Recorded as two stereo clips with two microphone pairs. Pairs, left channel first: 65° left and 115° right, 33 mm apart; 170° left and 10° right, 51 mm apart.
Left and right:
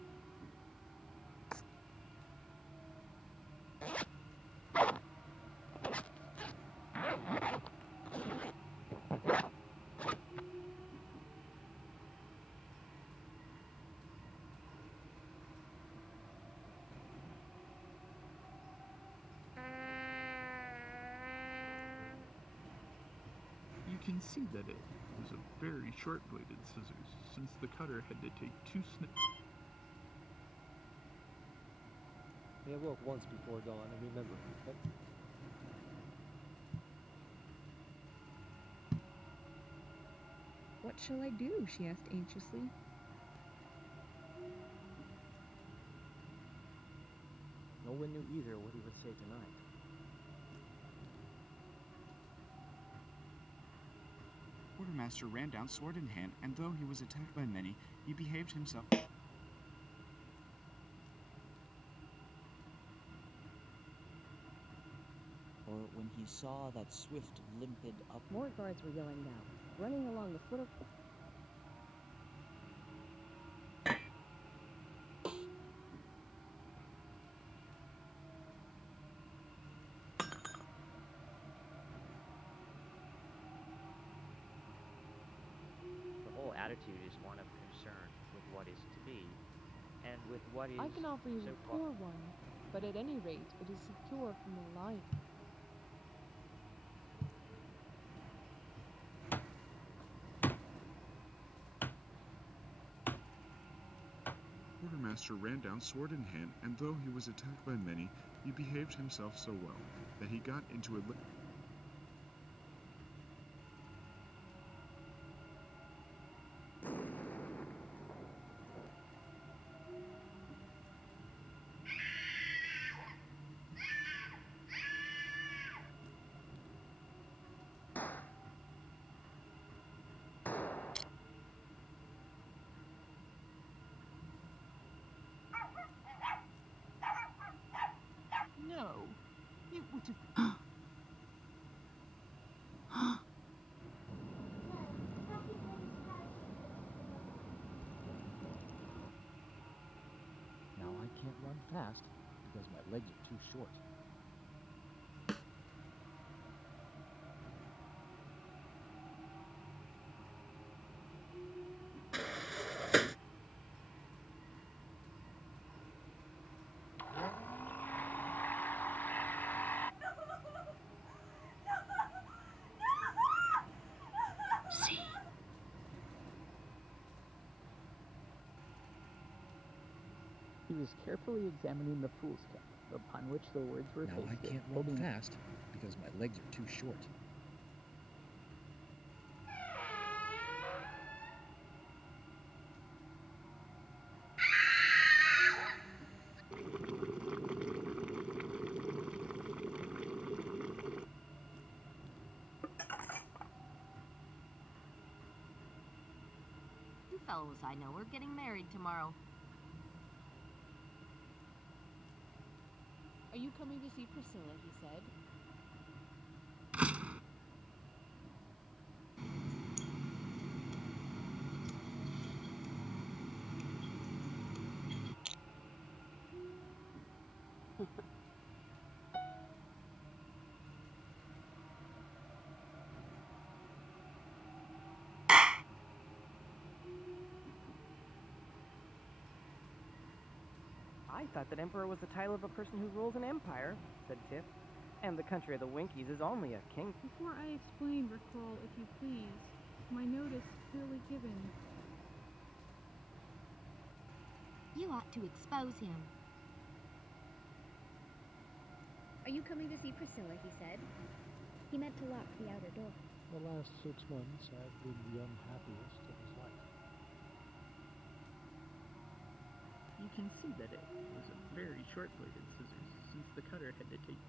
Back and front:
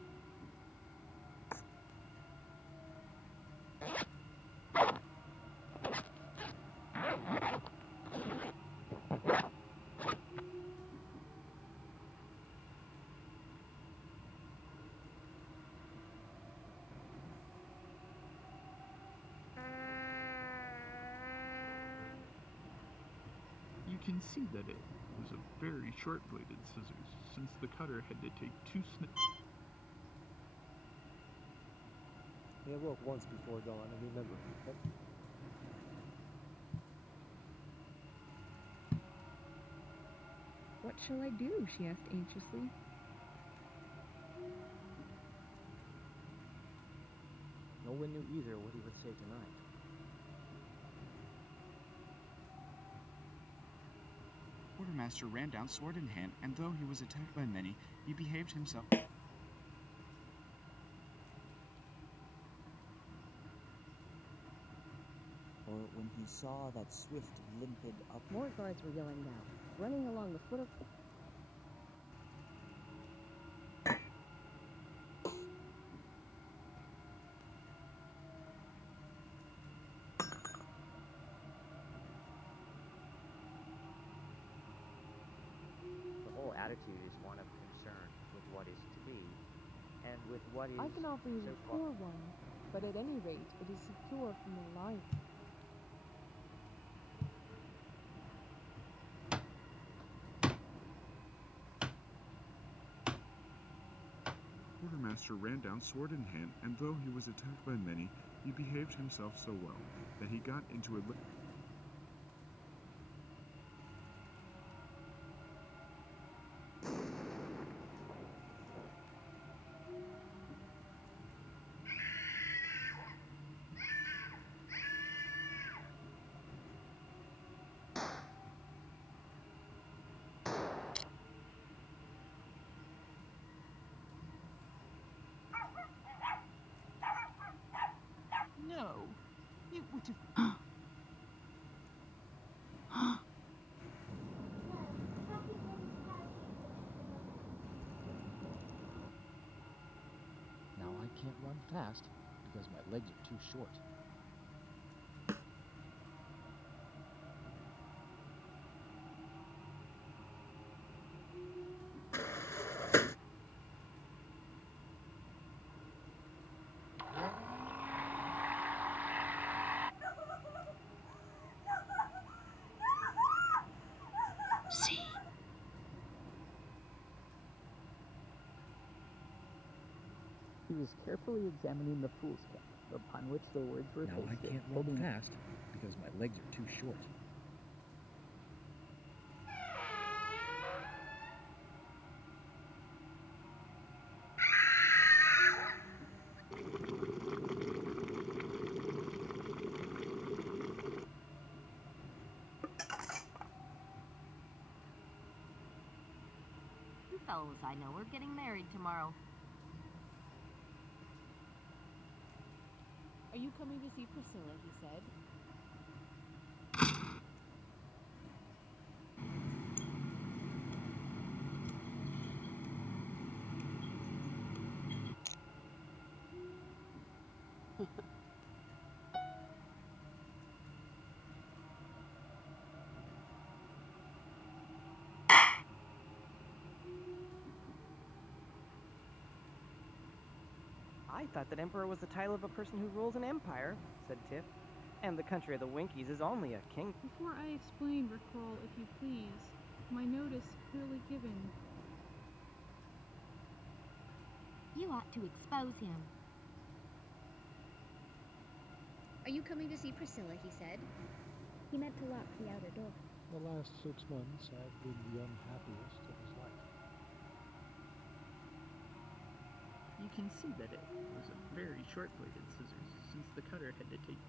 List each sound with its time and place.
1.5 s a drawer: 125° left
3.8 s a zipper: 110° left
19.6 s a trumpet: 175° left
23.9 s a man speaking: 115° left
29.2 s a violin: 60° left
32.6 s a man speaking: 160° right
34.8 s a thud: 175° right
40.8 s a woman speaking: 115° left
47.8 s a man speaking: 45° left
54.8 s a man speaking: 45° left
58.9 s a snare drum: 120° left
65.7 s a man speaking: 170° left
68.3 s a woman speaking: 105° left
70.8 s knocking: 160° left
75.2 s a snare drum: 175° right
76.8 s a door slam: 85° left
80.2 s breaking glass: 155° left
86.2 s a man speaking: 175° left
90.8 s a woman speaking: 160° left
95.1 s a thud: 100° left
99.3 s an alarm clock: 60° left
104.8 s a man speaking: 175° left
116.8 s an explosion: 90° left
121.8 s a scream: 155° left
128.0 s a gunshot: 85° left
130.9 s crushing: 115° left
135.5 s a dog barking: 120° left
138.6 s a woman speaking: 100° right
140.4 s a gasp: 115° left
144.1 s a child speaking: 40° left
150.8 s a man speaking: 55° left
155.3 s a snare drum: 20° right
162.1 s a sliding door: 155° left
167.0 s a blender: 45° left
170.0 s a scream: 145° left
174.7 s whispering: 115° right
180.7 s a man speaking: 165° right
184.0 s a man speaking: 120° left
189.5 s a squeak: 105° left
194.4 s a scream: 145° left
196.5 s boiling: 90° right
202.6 s crumpling: 70° left
207.1 s a woman speaking: 15° left
213.3 s a woman speaking: 120° left
216.7 s a door slam: 130° right
219.2 s a running tap: 165° left
225.2 s crushing: straight behind
227.8 s laughter: 60° left
229.1 s a piano: 95° left
235.3 s a clap: 150° right
241.1 s a man speaking: 85° left
247.0 s a woman speaking: 70° left
254.8 s a woman speaking: 155° right
259.2 s a woman speaking: 70° left
261.7 s a woman speaking: 130° left
263.3 s a man speaking: 100° left
270.0 s a man speaking: 60° left